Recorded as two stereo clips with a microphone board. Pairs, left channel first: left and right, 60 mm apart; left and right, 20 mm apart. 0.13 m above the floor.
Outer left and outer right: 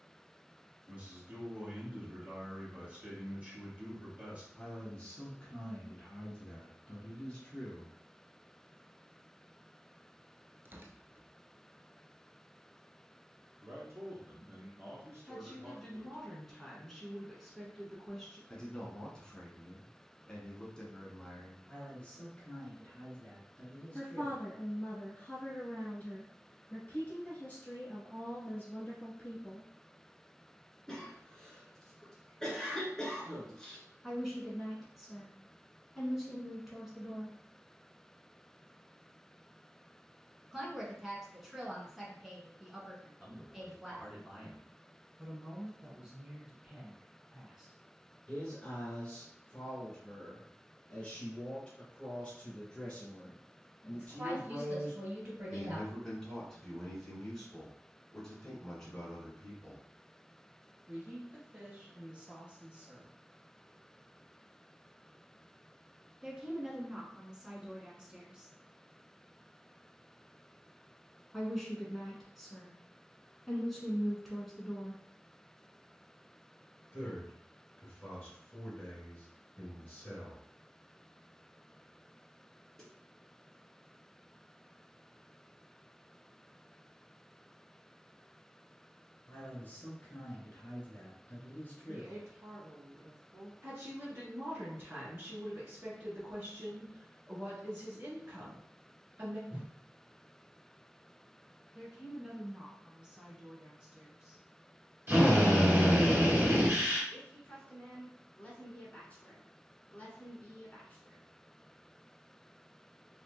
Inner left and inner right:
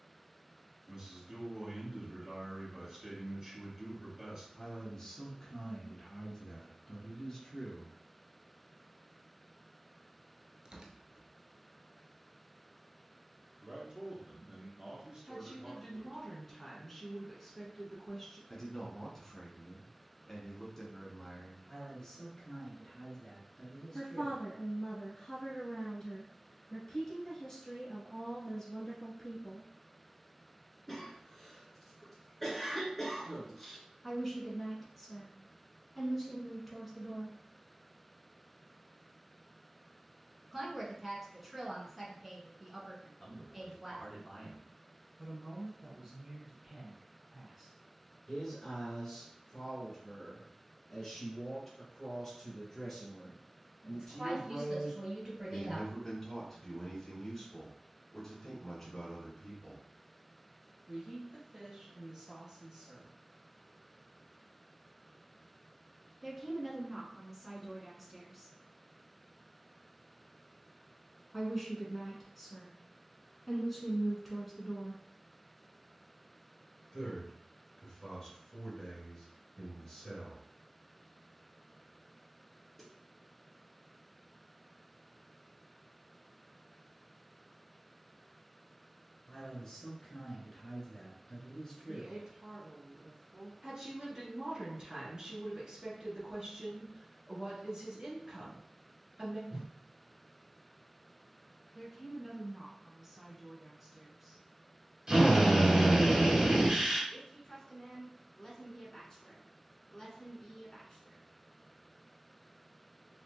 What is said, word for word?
Missus Gilroy ended her diary by stating that she would do her best. Twilight is so kind, it hides that, but it is true. I told him, and off he started. Had she lived in modern times, she would have expected the question. I did not want to frighten you, and he looked at her admiring. Twilight is so kind, it hides that, but it is true. Her father and mother hovered around her, repeating the history of all those wonderful people. I wish you good night, Sven. And Lucian moved towards the door. Klingworth attached the trill on the second page with the upper A flat. Hard to buy him. But a moment that was near to panic passed. His eyes followed her as she walked across to the dressing room. And it's quite useless for you to bring it up. They've never been taught to do anything useful, or to think much about other people. Reheat the fish in the sauce and serve. There came another knock on the side door downstairs. I wish you good night, sir. And Lucian moved towards the door. Third, to fast four days in the cell. Twilight is so kind, it hides that, but it is true. He ate heartily. Had she lived in modern times, she would have expected the question, what is his income? And then there came another knock on the side door downstairs. If you trust a man, let him be a bachelor. Let him be a bachelor.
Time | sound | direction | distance
0.9 | a man speaking | 25° right (ahead or behind) | 2 m
4.5 | a man speaking | 15° left (ahead or behind) | 1.2 m
10.7 | tearing paper | 40° right (ahead or behind) | 0.6 m
13.6 | a man speaking | 45° right (ahead or behind) | 1.4 m
15.2 | a woman speaking | centre (ahead or behind) | 1.3 m
18.5 | a man speaking | 15° left (ahead or behind) | 1.0 m
21.7 | a man speaking | 20° left (ahead or behind) | 1.3 m
23.9 | a woman speaking | 30° left (ahead or behind) | 1.9 m
30.9 | a cough | 10° left (ahead or behind) | 1.5 m
34.0 | a woman speaking | 5° right (ahead or behind) | 1.3 m
40.5 | a woman speaking | 5° right (ahead or behind) | 1.0 m
43.2 | a man speaking | 5° right (ahead or behind) | 1.2 m
45.2 | a man speaking | 10° right (ahead or behind) | 1.1 m
48.3 | a man speaking | 15° left (ahead or behind) | 1.9 m
53.9 | a woman speaking | 30° right (ahead or behind) | 2 m
55.5 | a man speaking | 10° left (ahead or behind) | 1.5 m
60.9 | a woman speaking | 20° right (ahead or behind) | 1.8 m
66.2 | a woman speaking | 15° right (ahead or behind) | 1.0 m
71.3 | a woman speaking | centre (ahead or behind) | 1.1 m
76.9 | a man speaking | 25° left (ahead or behind) | 1.7 m
82.8 | a snare drum | 5° left (ahead or behind) | 1.6 m
89.3 | a man speaking | 35° left (ahead or behind) | 1.7 m
91.9 | a woman speaking | 35° right (ahead or behind) | 1.3 m
93.6 | a woman speaking | 35° right (ahead or behind) | 1.8 m
99.5 | a whoosh | 30° right (ahead or behind) | 1.0 m
101.8 | a woman speaking | 15° right (ahead or behind) | 1.2 m
105.1 | a drill | 35° right (ahead or behind) | 1.9 m
107.1 | a woman speaking | 25° left (ahead or behind) | 1.4 m